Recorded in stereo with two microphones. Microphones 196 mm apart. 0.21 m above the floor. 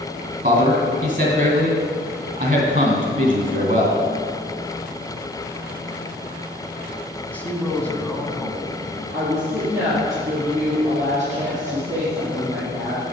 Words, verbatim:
"Father," he said gravely, "I have come to bid you farewell." I see those are going home. I was sitting up to give you a last chance to say something like that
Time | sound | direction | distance
0.4 | a man speaking | 40° right (ahead or behind) | 2 m
7.3 | a man speaking | 10° left (ahead or behind) | 1.2 m
9.1 | a woman speaking | 15° right (ahead or behind) | 3 m